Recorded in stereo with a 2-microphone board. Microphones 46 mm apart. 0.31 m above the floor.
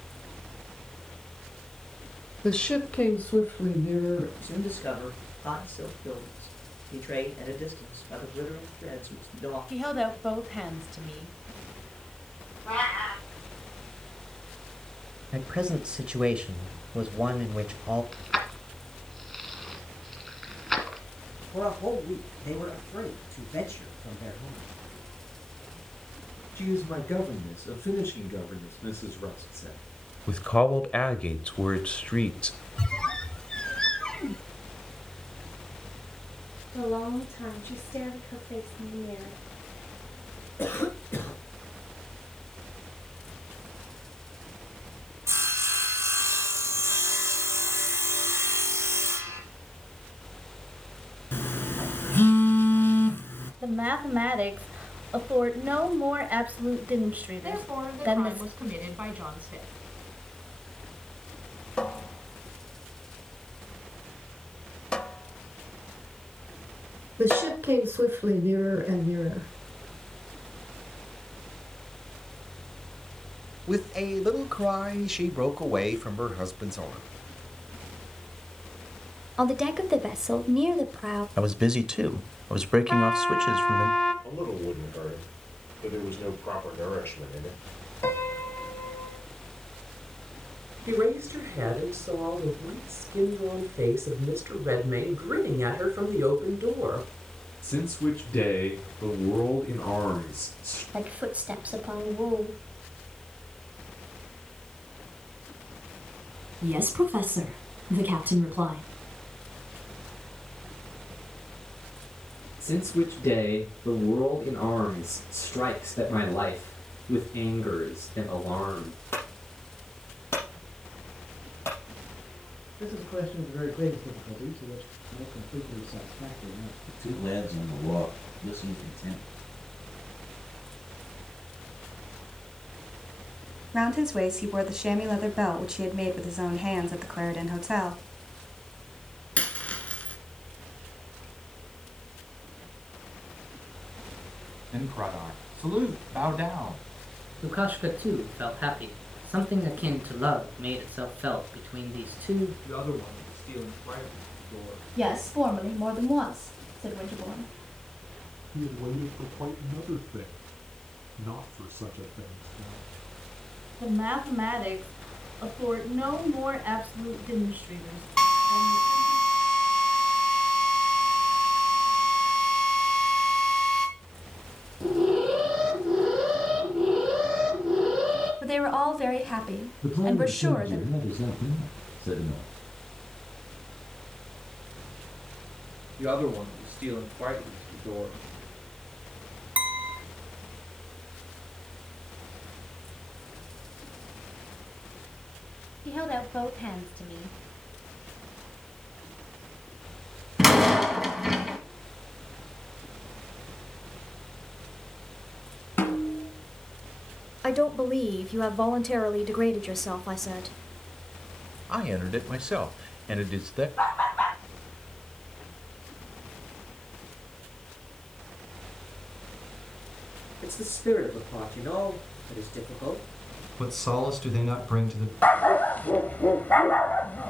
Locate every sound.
2.4 s a woman speaking: 15° left (ahead or behind), 0.9 m; by 4.3 s 50° left (ahead or behind), 1.8 m
4.4 s a man speaking: 45° left (ahead or behind), 5 m
9.7 s a woman speaking: 5° left (ahead or behind), 1.5 m
12.7 s a cat meowing: 25° left (ahead or behind), 3.5 m
15.3 s a man speaking: 25° right (ahead or behind), 0.9 m
18.1 s keys jangling: centre (ahead or behind), 1.9 m
21.5 s a man speaking: 75° left (ahead or behind), 5 m
26.6 s a man speaking: 60° left (ahead or behind), 5 m
30.3 s a man speaking: 25° left (ahead or behind), 0.9 m
32.8 s a squeak: 20° left (ahead or behind), 0.6 m
36.7 s a woman speaking: 55° left (ahead or behind), 6 m
40.6 s a cough: 50° left (ahead or behind), 4.5 m
45.3 s sawing: 75° right (ahead or behind), 4 m
51.3 s a phone buzzing: 45° left (ahead or behind), 1.6 m
53.6 s a woman speaking: 35° right (ahead or behind), 1.5 m
57.4 s a woman speaking: 30° right (ahead or behind), 2.5 m
61.8 s a cupboard door: 20° left (ahead or behind), 0.6 m
67.2 s a woman speaking: 50° right (ahead or behind), 3 m
73.7 s a man speaking: 5° right (ahead or behind), 1.0 m
79.4 s a woman speaking: 10° right (ahead or behind), 0.9 m
81.4 s a man speaking: 15° right (ahead or behind), 0.9 m
82.9 s a trumpet: 10° left (ahead or behind), 1.1 m
84.2 s a man speaking: 50° left (ahead or behind), 6 m
88.0 s a piano: 65° left (ahead or behind), 0.9 m
90.9 s a woman speaking: 65° right (ahead or behind), 4.5 m
97.6 s a man speaking: 60° left (ahead or behind), 3 m
100.9 s a woman speaking: 35° right (ahead or behind), 2.0 m
106.6 s a woman speaking: 45° right (ahead or behind), 3 m
112.6 s a man speaking: 75° left (ahead or behind), 4 m
119.1 s a clunk: 60° left (ahead or behind), 5 m
122.8 s a man speaking: 25° left (ahead or behind), 3 m
126.9 s a man speaking: 60° left (ahead or behind), 6 m
133.7 s a woman speaking: 15° right (ahead or behind), 1.9 m
139.4 s a dropped coin: 25° left (ahead or behind), 1.5 m
144.7 s a man speaking: 35° right (ahead or behind), 2.5 m
147.4 s a man speaking: 40° right (ahead or behind), 4 m
152.6 s a man speaking: 40° left (ahead or behind), 3.5 m
155.0 s a woman speaking: 10° right (ahead or behind), 1.8 m
158.5 s a man speaking: 60° right (ahead or behind), 3.5 m
163.8 s a woman speaking: 35° right (ahead or behind), 3 m
168.2 s a drill: 10° left (ahead or behind), 2.5 m
174.8 s an alarm: 10° right (ahead or behind), 4 m
178.4 s a woman speaking: 5° left (ahead or behind), 2.0 m
179.8 s a man speaking: 40° left (ahead or behind), 2.5 m
186.0 s a man speaking: 35° right (ahead or behind), 4.5 m
189.6 s a clink: 30° right (ahead or behind), 2.5 m
195.8 s a woman speaking: 35° left (ahead or behind), 1.5 m
200.4 s a door slam: centre (ahead or behind), 2 m
205.8 s a snare drum: 55° left (ahead or behind), 2.5 m
207.4 s a woman speaking: 5° left (ahead or behind), 0.9 m
211.7 s a man speaking: 15° right (ahead or behind), 0.9 m
213.8 s laughter: 30° left (ahead or behind), 3 m
220.4 s a man speaking: 60° left (ahead or behind), 5.5 m
223.6 s a man speaking: 10° left (ahead or behind), 2.5 m
225.2 s a dog barking: 35° left (ahead or behind), 0.5 m